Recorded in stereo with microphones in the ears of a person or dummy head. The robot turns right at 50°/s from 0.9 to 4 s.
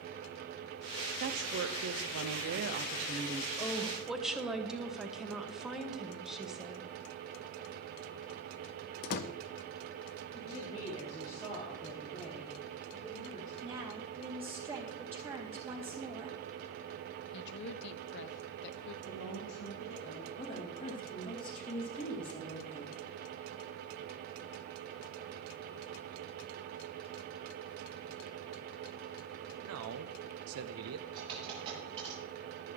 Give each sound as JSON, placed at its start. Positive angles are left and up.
{"t": 1.2, "sound": "a woman speaking", "azimuth_deg": -130, "distance_m": 0.7}
{"t": 3.6, "sound": "a woman speaking", "side_deg": 15, "distance_m": 1.3}
{"t": 9.0, "sound": "a door slam", "side_deg": 50, "distance_m": 0.6}
{"t": 10.3, "sound": "a woman speaking", "side_deg": 25, "distance_m": 3.0}
{"t": 13.6, "sound": "a woman speaking", "side_deg": -10, "distance_m": 1.3}
{"t": 17.3, "sound": "a woman speaking", "side_deg": 60, "distance_m": 0.7}
{"t": 19.1, "sound": "a woman speaking", "side_deg": 85, "distance_m": 4.0}
{"t": 20.4, "sound": "a woman speaking", "side_deg": 40, "distance_m": 3.5}
{"t": 29.6, "sound": "a man speaking", "side_deg": -75, "distance_m": 0.6}
{"t": 31.1, "sound": "a dropped coin", "side_deg": -30, "distance_m": 7.5}